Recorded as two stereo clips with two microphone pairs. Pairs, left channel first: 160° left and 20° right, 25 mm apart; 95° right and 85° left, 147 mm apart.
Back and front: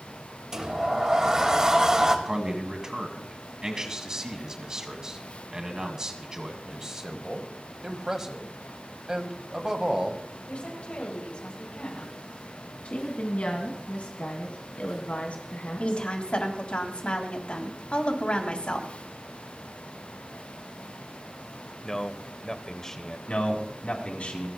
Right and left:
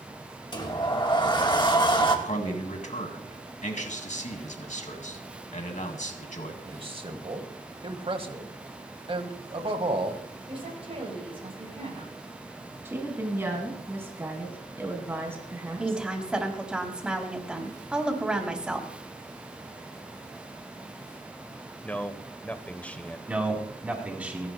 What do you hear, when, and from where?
0.5 s a sliding door: 60° right, 1.6 m
2.2 s a man speaking: 75° right, 2 m
6.7 s a man speaking: 45° left, 1.6 m
10.5 s a woman speaking: 135° left, 9.5 m
12.8 s a woman speaking: 155° left, 2.5 m
15.8 s a woman speaking: 165° left, 2.5 m
21.8 s a man speaking: 160° right, 1.0 m
23.3 s a man speaking: 165° left, 3 m